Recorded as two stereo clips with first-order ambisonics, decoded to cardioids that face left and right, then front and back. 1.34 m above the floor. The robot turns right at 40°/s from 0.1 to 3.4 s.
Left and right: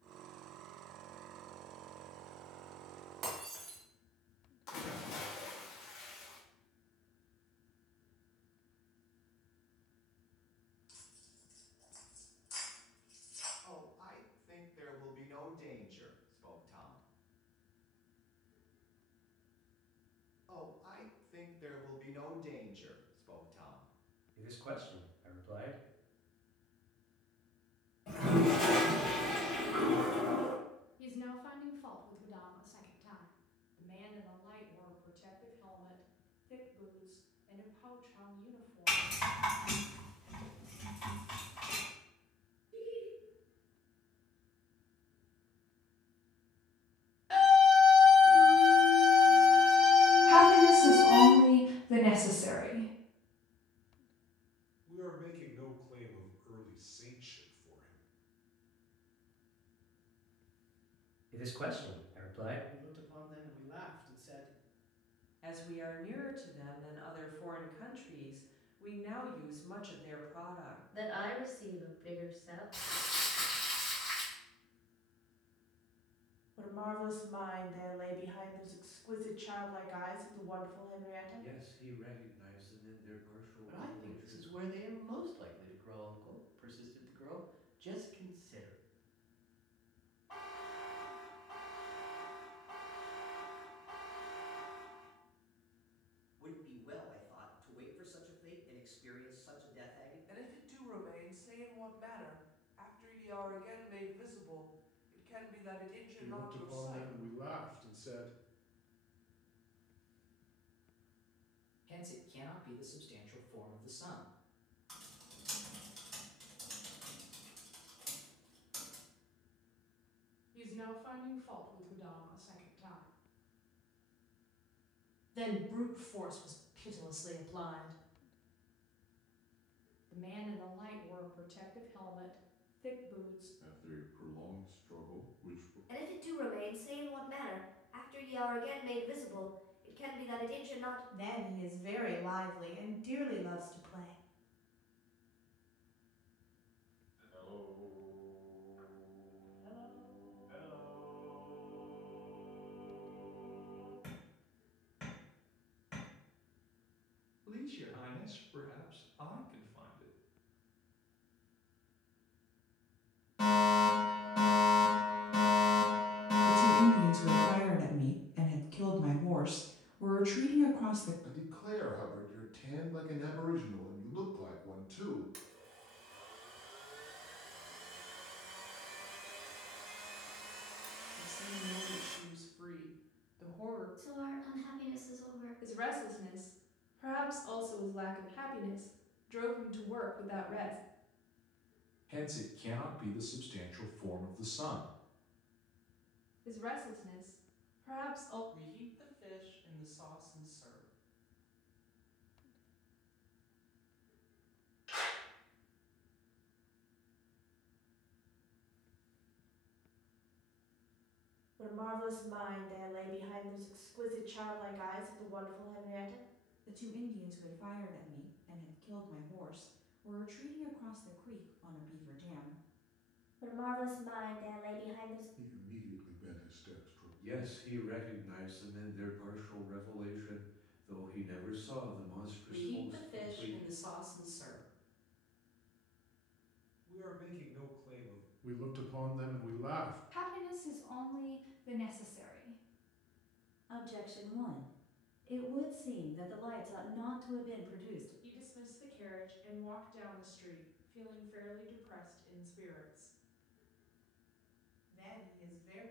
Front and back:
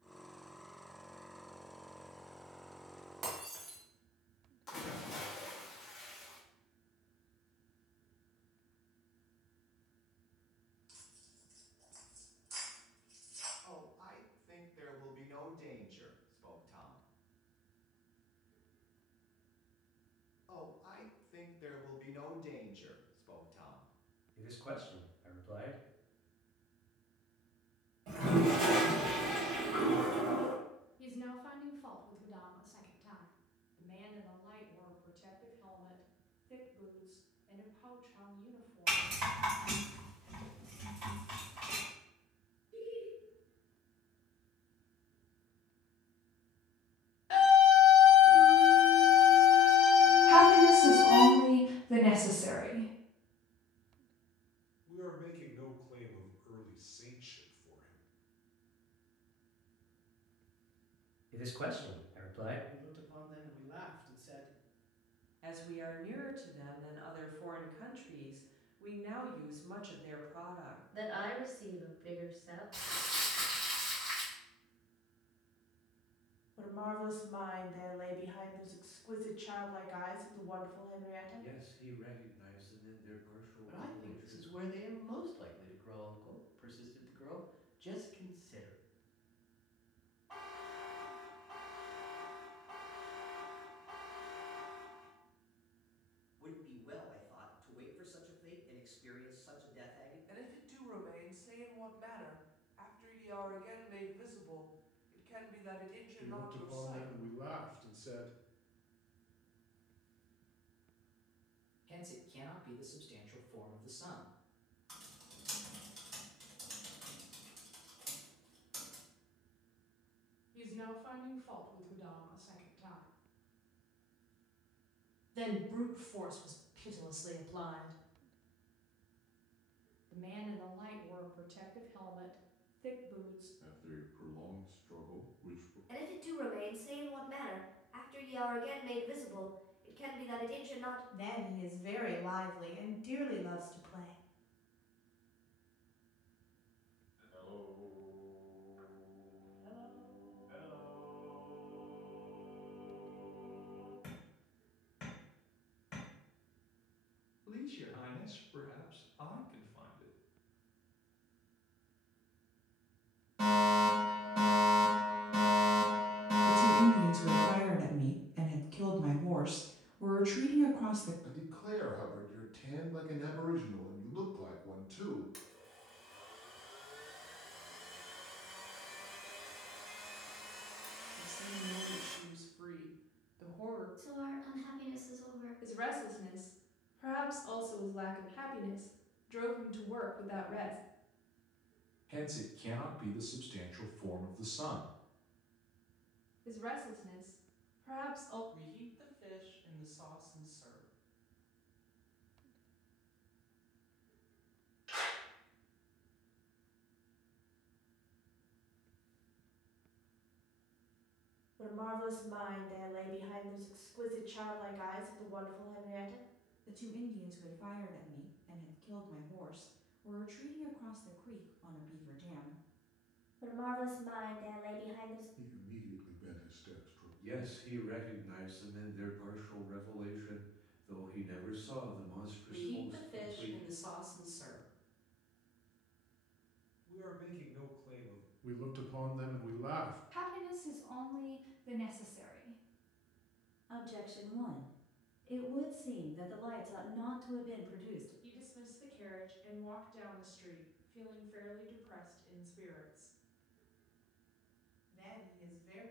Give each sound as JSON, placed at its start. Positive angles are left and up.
{"t": 3.2, "sound": "breaking glass", "azimuth_deg": -135, "distance_m": 0.8}
{"t": 4.7, "sound": "a splash", "azimuth_deg": 70, "distance_m": 0.5}
{"t": 10.9, "sound": "tearing paper", "azimuth_deg": 130, "distance_m": 0.9}
{"t": 13.6, "sound": "a man speaking", "azimuth_deg": 140, "distance_m": 1.6}
{"t": 20.5, "sound": "a man speaking", "azimuth_deg": 30, "distance_m": 0.6}
{"t": 24.4, "sound": "a man speaking", "azimuth_deg": -95, "distance_m": 0.8}
{"t": 28.1, "sound": "a toilet flushing", "azimuth_deg": 150, "distance_m": 1.1}
{"t": 31.0, "sound": "a woman speaking", "azimuth_deg": 75, "distance_m": 0.6}
{"t": 33.8, "sound": "a woman speaking", "azimuth_deg": 110, "distance_m": 1.5}
{"t": 38.9, "sound": "a rattle", "azimuth_deg": 145, "distance_m": 1.6}
{"t": 42.7, "sound": "laughter", "azimuth_deg": 180, "distance_m": 0.9}
{"t": 47.3, "sound": "a scream", "azimuth_deg": 15, "distance_m": 0.7}
{"t": 50.3, "sound": "a woman speaking", "azimuth_deg": 90, "distance_m": 0.7}
{"t": 54.9, "sound": "a man speaking", "azimuth_deg": 30, "distance_m": 0.7}
{"t": 61.3, "sound": "a man speaking", "azimuth_deg": -165, "distance_m": 0.8}
{"t": 62.7, "sound": "a man speaking", "azimuth_deg": -160, "distance_m": 0.9}
{"t": 65.4, "sound": "a woman speaking", "azimuth_deg": 160, "distance_m": 0.8}
{"t": 70.9, "sound": "a woman speaking", "azimuth_deg": 150, "distance_m": 1.7}
{"t": 72.7, "sound": "crumpling", "azimuth_deg": 140, "distance_m": 1.4}
{"t": 76.6, "sound": "a woman speaking", "azimuth_deg": 45, "distance_m": 0.8}
{"t": 81.4, "sound": "a man speaking", "azimuth_deg": 10, "distance_m": 0.7}
{"t": 83.7, "sound": "a man speaking", "azimuth_deg": -75, "distance_m": 0.7}
{"t": 90.3, "sound": "a buzzer", "azimuth_deg": 110, "distance_m": 1.3}
{"t": 96.4, "sound": "a man speaking", "azimuth_deg": 115, "distance_m": 1.9}
{"t": 100.3, "sound": "a woman speaking", "azimuth_deg": 155, "distance_m": 1.2}
{"t": 106.2, "sound": "a man speaking", "azimuth_deg": 155, "distance_m": 1.1}
{"t": 111.9, "sound": "a man speaking", "azimuth_deg": 110, "distance_m": 1.4}
{"t": 114.9, "sound": "typing on a keyboard", "azimuth_deg": -170, "distance_m": 1.2}
{"t": 120.5, "sound": "a woman speaking", "azimuth_deg": 145, "distance_m": 1.6}
{"t": 125.3, "sound": "a woman speaking", "azimuth_deg": 155, "distance_m": 1.0}
{"t": 130.1, "sound": "a woman speaking", "azimuth_deg": 160, "distance_m": 0.5}
{"t": 133.6, "sound": "a man speaking", "azimuth_deg": 130, "distance_m": 0.9}
{"t": 135.9, "sound": "a woman speaking", "azimuth_deg": 100, "distance_m": 1.2}
{"t": 141.1, "sound": "a woman speaking", "azimuth_deg": 45, "distance_m": 0.9}
{"t": 147.2, "sound": "singing", "azimuth_deg": 160, "distance_m": 1.5}
{"t": 154.0, "sound": "hammering", "azimuth_deg": 40, "distance_m": 1.2}
{"t": 157.5, "sound": "a man speaking", "azimuth_deg": 40, "distance_m": 0.7}
{"t": 163.4, "sound": "a fire alarm", "azimuth_deg": 145, "distance_m": 1.5}
{"t": 166.5, "sound": "a woman speaking", "azimuth_deg": 110, "distance_m": 1.9}
{"t": 171.2, "sound": "a man speaking", "azimuth_deg": 105, "distance_m": 1.5}
{"t": 175.3, "sound": "a blender", "azimuth_deg": -95, "distance_m": 0.6}
{"t": 181.2, "sound": "a woman speaking", "azimuth_deg": 170, "distance_m": 0.6}
{"t": 184.0, "sound": "a woman speaking", "azimuth_deg": 140, "distance_m": 1.3}
{"t": 185.6, "sound": "a woman speaking", "azimuth_deg": 50, "distance_m": 0.7}
{"t": 192.1, "sound": "a man speaking", "azimuth_deg": 130, "distance_m": 1.1}
{"t": 196.4, "sound": "a woman speaking", "azimuth_deg": 140, "distance_m": 1.1}
{"t": 198.5, "sound": "a woman speaking", "azimuth_deg": 160, "distance_m": 1.6}
{"t": 204.9, "sound": "a clap", "azimuth_deg": 125, "distance_m": 1.3}
{"t": 211.6, "sound": "a woman speaking", "azimuth_deg": -130, "distance_m": 0.7}
{"t": 216.7, "sound": "a woman speaking", "azimuth_deg": 125, "distance_m": 1.0}
{"t": 223.4, "sound": "a woman speaking", "azimuth_deg": 100, "distance_m": 1.4}
{"t": 225.4, "sound": "a man speaking", "azimuth_deg": -155, "distance_m": 0.5}
{"t": 227.2, "sound": "a man speaking", "azimuth_deg": 135, "distance_m": 1.2}
{"t": 232.5, "sound": "a woman speaking", "azimuth_deg": 105, "distance_m": 1.2}
{"t": 236.9, "sound": "a man speaking", "azimuth_deg": 165, "distance_m": 1.0}
{"t": 238.4, "sound": "a man speaking", "azimuth_deg": -160, "distance_m": 0.6}
{"t": 240.1, "sound": "a woman speaking", "azimuth_deg": 125, "distance_m": 1.0}
{"t": 243.7, "sound": "a woman speaking", "azimuth_deg": 100, "distance_m": 1.5}
{"t": 248.2, "sound": "a woman speaking", "azimuth_deg": 105, "distance_m": 1.0}
{"t": 254.9, "sound": "a woman speaking", "azimuth_deg": 110, "distance_m": 1.6}